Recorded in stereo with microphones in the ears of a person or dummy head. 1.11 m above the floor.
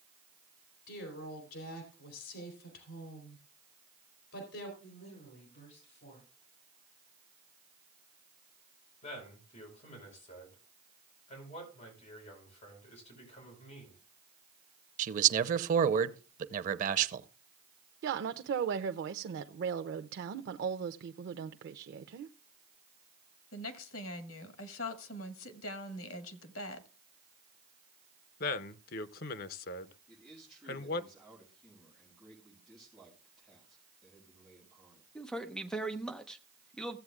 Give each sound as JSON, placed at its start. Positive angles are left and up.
{"t": 0.9, "sound": "a woman speaking", "side_deg": 75, "distance_m": 3.0}
{"t": 4.8, "sound": "a woman speaking", "side_deg": 55, "distance_m": 9.0}
{"t": 9.0, "sound": "a man speaking", "side_deg": 45, "distance_m": 4.5}
{"t": 15.0, "sound": "a man speaking", "side_deg": -45, "distance_m": 0.7}
{"t": 18.0, "sound": "a woman speaking", "side_deg": -70, "distance_m": 0.6}
{"t": 23.5, "sound": "a woman speaking", "side_deg": 75, "distance_m": 1.5}
{"t": 28.4, "sound": "a man speaking", "side_deg": 50, "distance_m": 0.6}
{"t": 30.1, "sound": "a man speaking", "side_deg": 0, "distance_m": 5.5}
{"t": 35.1, "sound": "a man speaking", "side_deg": 5, "distance_m": 0.7}